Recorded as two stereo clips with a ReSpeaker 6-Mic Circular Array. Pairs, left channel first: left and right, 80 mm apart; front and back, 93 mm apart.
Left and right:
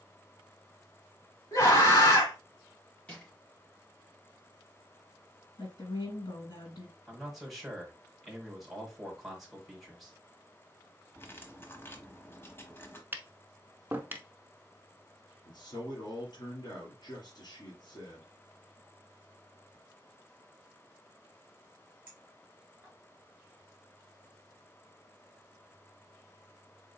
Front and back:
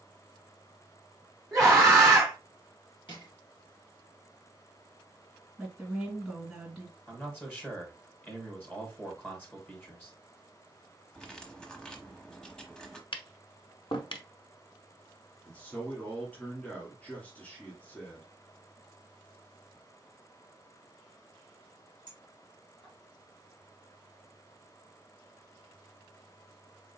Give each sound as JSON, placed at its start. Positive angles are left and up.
{"t": 1.5, "sound": "a scream", "azimuth_deg": 95, "distance_m": 1.6}
{"t": 3.1, "sound": "crushing", "azimuth_deg": 15, "distance_m": 3.0}
{"t": 5.6, "sound": "a woman speaking", "azimuth_deg": 90, "distance_m": 2.5}
{"t": 7.1, "sound": "a man speaking", "azimuth_deg": -5, "distance_m": 1.6}
{"t": 11.2, "sound": "cutlery clinking", "azimuth_deg": 75, "distance_m": 0.9}
{"t": 13.1, "sound": "tapping", "azimuth_deg": -25, "distance_m": 0.7}
{"t": 15.4, "sound": "a man speaking", "azimuth_deg": 75, "distance_m": 1.9}
{"t": 22.1, "sound": "a clink", "azimuth_deg": -20, "distance_m": 3.0}